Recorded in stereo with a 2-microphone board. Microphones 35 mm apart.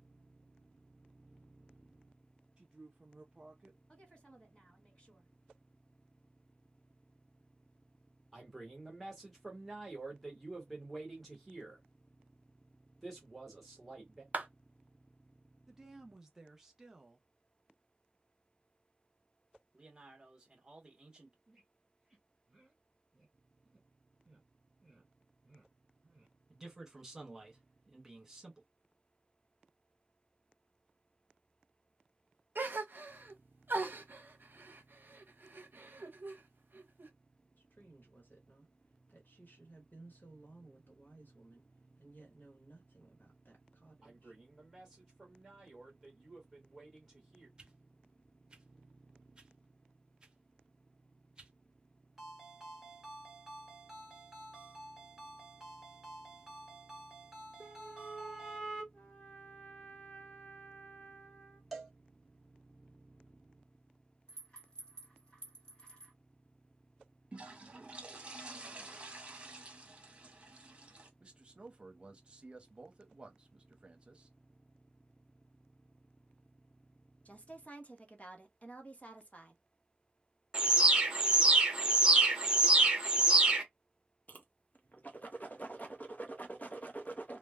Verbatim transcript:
She drew from her pocket. I'll give her some of it now and make sure. I'm bringing the message from Njord that you have been waiting to hear. This was a slight bet. The dam was there still. Leonardo's and all the ancient... It differed from sunlight in being simple. Strange, was it not, that she should have been so long with the wise woman, and yet know nothing about that cottage? I'm bringing the message from Njord that you have been waiting to hear. Mister Snowford wants to see us both at once, Mister Francis. Just stay scientific about it, and I'll be satisfied.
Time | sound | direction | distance
2.6 | a woman speaking | 15° right (ahead or behind) | 0.6 m
3.9 | a woman speaking | 20° left (ahead or behind) | 1.3 m
8.3 | a man speaking | 5° left (ahead or behind) | 0.9 m
14.3 | a clap | 45° right (ahead or behind) | 0.6 m
15.7 | a woman speaking | 15° right (ahead or behind) | 0.6 m
19.7 | a man speaking | 20° right (ahead or behind) | 0.8 m
21.4 | a squeak | centre (ahead or behind) | 1.8 m
26.5 | a man speaking | 5° right (ahead or behind) | 1.6 m
32.5 | a gasp | 70° right (ahead or behind) | 0.7 m
37.6 | a woman speaking | 60° left (ahead or behind) | 0.9 m
44.0 | a man speaking | 10° left (ahead or behind) | 1.3 m
47.6 | a whoosh | 20° right (ahead or behind) | 0.6 m
52.2 | a ringtone | centre (ahead or behind) | 1.8 m
57.6 | a flute | centre (ahead or behind) | 1.8 m
58.9 | a trumpet | 35° left (ahead or behind) | 1.3 m
61.7 | a cowbell | 5° right (ahead or behind) | 0.8 m
64.3 | a rattle | 25° left (ahead or behind) | 1.5 m
67.3 | a toilet flushing | 30° right (ahead or behind) | 0.9 m
71.2 | a man speaking | 25° right (ahead or behind) | 0.8 m
77.2 | a woman speaking | 40° left (ahead or behind) | 0.7 m
80.5 | an alarm | 20° right (ahead or behind) | 0.8 m
84.3 | a whoosh | 50° left (ahead or behind) | 0.6 m